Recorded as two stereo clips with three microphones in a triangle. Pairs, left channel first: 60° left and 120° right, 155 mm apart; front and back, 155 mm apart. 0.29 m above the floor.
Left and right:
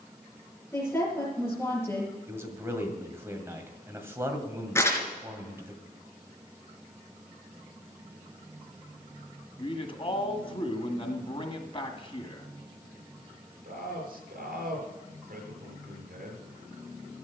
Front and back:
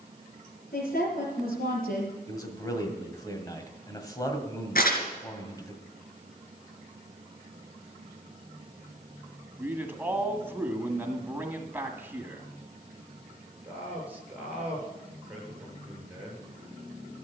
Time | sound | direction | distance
0.7 | a woman speaking | 15° right | 4.5 m
2.3 | a man speaking | 55° right | 2 m
4.8 | crumpling | 15° right | 3 m
9.6 | a man speaking | 105° left | 1.7 m
13.6 | a man speaking | 100° right | 6 m